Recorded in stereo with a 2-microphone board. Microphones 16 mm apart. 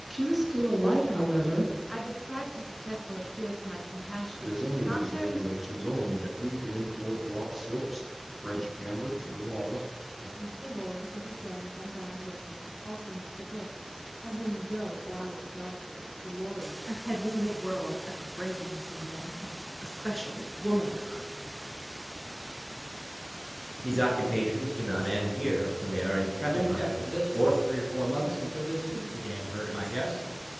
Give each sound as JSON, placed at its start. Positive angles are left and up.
{"t": 0.1, "sound": "a woman speaking", "side_deg": -20, "distance_m": 1.2}
{"t": 1.9, "sound": "a woman speaking", "side_deg": 10, "distance_m": 1.1}
{"t": 4.4, "sound": "a man speaking", "side_deg": -5, "distance_m": 1.8}
{"t": 10.4, "sound": "a woman speaking", "side_deg": 65, "distance_m": 3.0}
{"t": 16.9, "sound": "a woman speaking", "side_deg": 25, "distance_m": 1.2}
{"t": 23.8, "sound": "a man speaking", "side_deg": -20, "distance_m": 1.5}
{"t": 26.5, "sound": "a man speaking", "side_deg": 15, "distance_m": 1.3}